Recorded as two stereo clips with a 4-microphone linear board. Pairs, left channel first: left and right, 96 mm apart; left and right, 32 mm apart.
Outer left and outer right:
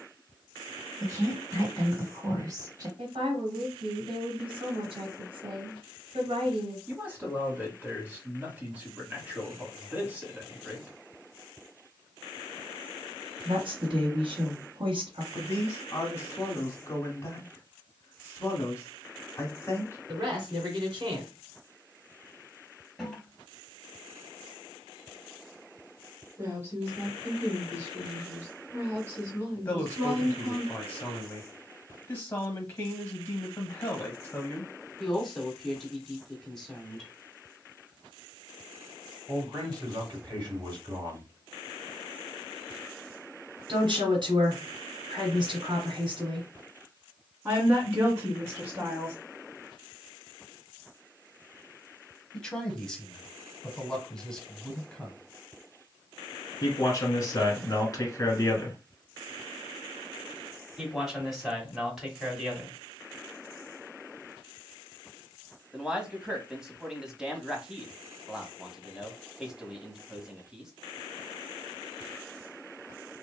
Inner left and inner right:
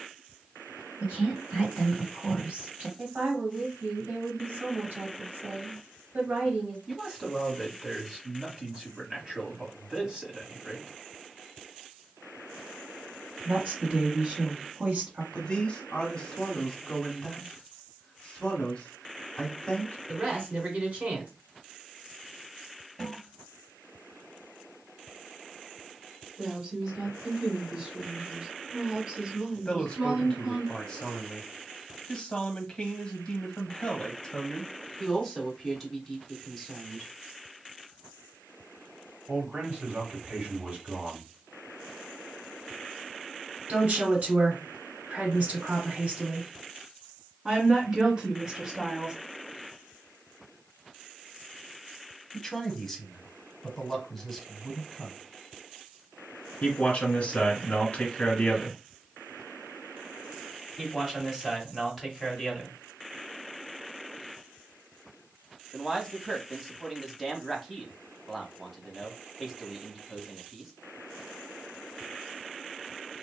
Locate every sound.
1.0 s a woman speaking: 35° right (ahead or behind), 1.5 m
3.0 s a woman speaking: 60° right (ahead or behind), 2 m
6.9 s a man speaking: 20° right (ahead or behind), 1.3 m
13.4 s a woman speaking: 60° right (ahead or behind), 1.8 m
15.3 s a man speaking: 30° left (ahead or behind), 1.3 m
20.1 s a man speaking: 50° right (ahead or behind), 2 m
23.0 s a toilet flushing: centre (ahead or behind), 1.4 m
26.4 s a woman speaking: 25° right (ahead or behind), 1.5 m
29.6 s a man speaking: 20° left (ahead or behind), 1.0 m
35.0 s a woman speaking: 5° left (ahead or behind), 1.8 m
39.3 s a man speaking: 50° right (ahead or behind), 2 m
43.7 s a woman speaking: 55° right (ahead or behind), 2 m
47.5 s a woman speaking: 20° right (ahead or behind), 1.9 m
52.3 s a man speaking: 10° left (ahead or behind), 1.1 m
56.6 s a man speaking: 30° left (ahead or behind), 1.4 m
60.8 s a man speaking: 5° right (ahead or behind), 1.8 m
65.7 s a man speaking: 5° right (ahead or behind), 1.1 m